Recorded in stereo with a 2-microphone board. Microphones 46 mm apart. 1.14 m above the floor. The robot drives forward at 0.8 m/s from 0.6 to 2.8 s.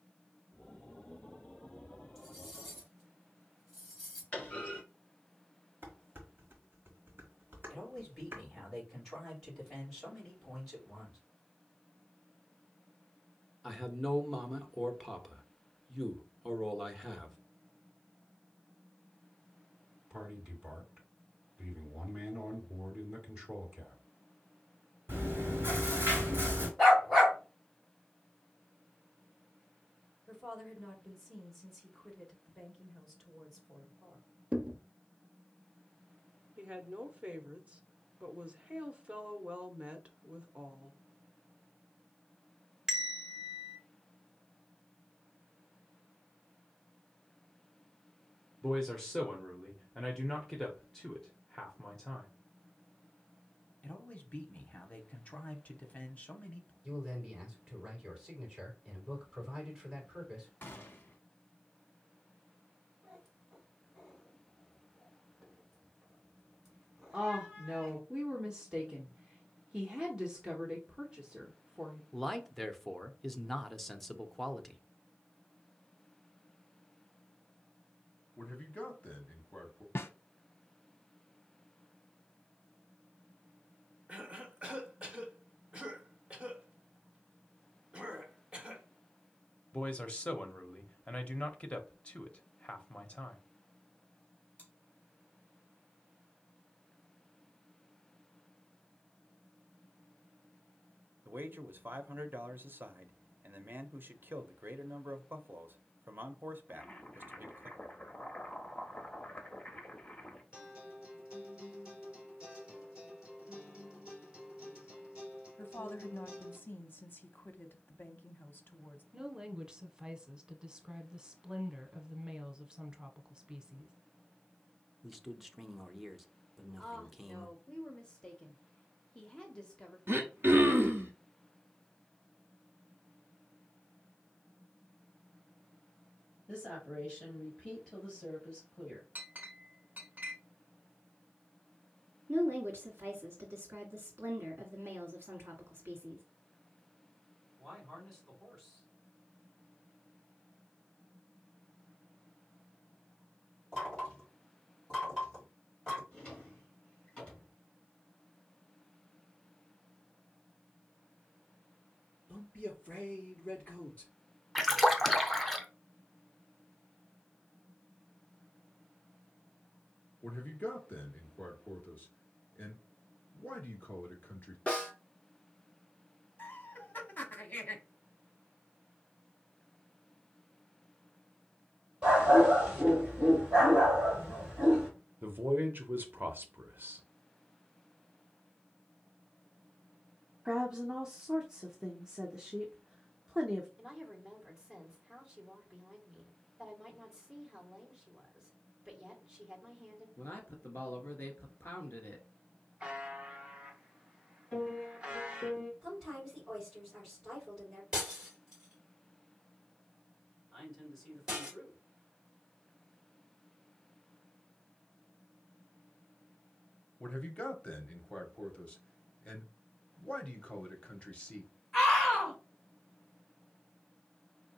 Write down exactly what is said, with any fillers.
It always beat me how they contrive to defend so many points at once. I have no mama or papa. You are all I have. Party debarked, leaving one man on board in the control cab. Her father had not been seen since he quitted the banking house towards four o'clock. He had no favorites, but was hail fellow well met with all. Boys are so unruly, and I do not get up to it half my time. It always beat me how they contrive to defend so many. You will then be asked to write your signature in a book provided for that purpose. Ah, no, we were mistaken. He had discovered a purchaser for... Light, therefore, is not a sensible quality. What have you got, then? Inquired Porter. Boys are so unruly, and I do not get up to it half my time. The wager was five hundred dollars a side, and the man who should kill the greater number of buffaloes from on horseback was to be declared. Her father had not been seen since he quitted the banking house towards... No language suffices to describe the splendor of the males of some tropical species. We stood straining our ears, but nothing oh, came. No, we were mistaken. He had discovered... This operation, repeat till the syrup is clear. No language suffices to describe the splendor of the males of some tropical species. Why harness the horse? Don't be afraid, Redcoat. What have you got, then? Inquired Porthos. And why do you call it a country? The voyage was prosperous. Crabs and all sorts of things, said the sheep. Plenty of... And I have remembered since how she walked behind me, that I might not see how lame she was. But yet, she had my hand in... When I put the ball over, they pounded it. Sometimes the oysters are stifled in their... I intend to see the thing through. What have you got, then? Inquired Porthos. And why do you call it a country seat?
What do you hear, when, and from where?
2.1 s cutlery clinking: centre (ahead or behind), 2.5 m
4.3 s a clunk: 25° left (ahead or behind), 3.5 m
5.8 s dishes clattering: 55° right (ahead or behind), 1.3 m
7.7 s a man speaking: 5° left (ahead or behind), 3 m
13.6 s a man speaking: centre (ahead or behind), 1.0 m
20.1 s a man speaking: 15° right (ahead or behind), 2.5 m
25.1 s chewing: 55° right (ahead or behind), 2 m
26.8 s a dog barking: 5° left (ahead or behind), 2.5 m
30.3 s a woman speaking: 5° left (ahead or behind), 1.6 m
34.5 s a thud: 30° right (ahead or behind), 0.6 m
36.6 s a woman speaking: 30° right (ahead or behind), 0.7 m
42.9 s a bell: 10° right (ahead or behind), 0.7 m
48.6 s a man speaking: 10° left (ahead or behind), 0.8 m
53.8 s a man speaking: 35° left (ahead or behind), 0.7 m
56.8 s a man speaking: 15° right (ahead or behind), 3 m
60.6 s a gunshot: 45° left (ahead or behind), 0.7 m
63.0 s a cat meowing: centre (ahead or behind), 2 m
67.1 s a woman speaking: 20° right (ahead or behind), 0.8 m
72.1 s a man speaking: 5° left (ahead or behind), 0.6 m
78.4 s a man speaking: 30° left (ahead or behind), 1.1 m
80.0 s a snare drum: 60° left (ahead or behind), 0.5 m
84.1 s a cough: 25° right (ahead or behind), 1.1 m
89.7 s a man speaking: 25° left (ahead or behind), 0.8 m
94.6 s chewing: 35° left (ahead or behind), 2.5 m
101.2 s a man speaking: 50° right (ahead or behind), 0.6 m
106.7 s boiling: 25° left (ahead or behind), 0.7 m
110.5 s a guitar: 10° right (ahead or behind), 3 m
115.6 s a woman speaking: 45° left (ahead or behind), 0.7 m
119.1 s a woman speaking: 15° right (ahead or behind), 0.6 m
125.0 s a man speaking: 5° right (ahead or behind), 0.6 m
126.8 s a woman speaking: 15° left (ahead or behind), 0.7 m
130.1 s throat clearing: 60° right (ahead or behind), 0.8 m
136.5 s a woman speaking: 15° left (ahead or behind), 1.8 m
139.2 s a clink: 40° right (ahead or behind), 0.9 m
142.3 s a woman speaking: 60° right (ahead or behind), 1.8 m
147.6 s a man speaking: 5° left (ahead or behind), 2.5 m
153.7 s knocking: 10° left (ahead or behind), 3.5 m
156.1 s a drawer: 20° left (ahead or behind), 3 m
162.3 s a man speaking: 30° left (ahead or behind), 3 m
164.6 s a splash: 5° left (ahead or behind), 0.6 m
170.2 s a man speaking: 40° left (ahead or behind), 1.6 m
174.7 s a snare drum: 30° left (ahead or behind), 3 m
176.4 s laughter: 40° left (ahead or behind), 0.9 m
182.0 s a dog barking: 25° right (ahead or behind), 2.5 m
185.2 s a man speaking: 50° right (ahead or behind), 0.7 m
190.4 s a woman speaking: 15° right (ahead or behind), 0.6 m
193.8 s a woman speaking: 15° right (ahead or behind), 1.7 m
200.2 s a man speaking: 45° left (ahead or behind), 1.1 m
202.8 s a buzzer: 25° right (ahead or behind), 0.8 m
204.5 s a piano: 15° left (ahead or behind), 3 m
205.8 s a woman speaking: 5° right (ahead or behind), 3.5 m
207.9 s breaking glass: 20° right (ahead or behind), 2.5 m
210.5 s a man speaking: centre (ahead or behind), 1.9 m
217.0 s a man speaking: 25° left (ahead or behind), 0.9 m
221.7 s a scream: 5° left (ahead or behind), 1.6 m